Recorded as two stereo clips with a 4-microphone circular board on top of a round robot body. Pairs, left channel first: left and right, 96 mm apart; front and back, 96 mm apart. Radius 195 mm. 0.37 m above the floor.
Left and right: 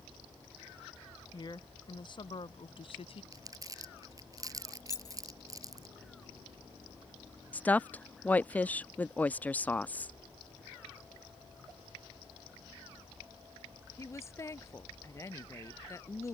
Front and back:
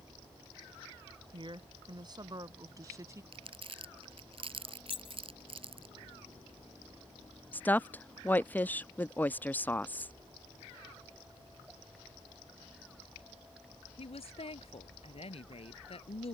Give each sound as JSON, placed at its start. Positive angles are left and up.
{"t": 1.3, "sound": "a woman speaking", "azimuth_deg": 140}
{"t": 3.3, "sound": "crumpling", "azimuth_deg": -145}
{"t": 4.9, "sound": "keys jangling", "azimuth_deg": 35}
{"t": 7.5, "sound": "a woman speaking", "azimuth_deg": 40}
{"t": 14.0, "sound": "a woman speaking", "azimuth_deg": 25}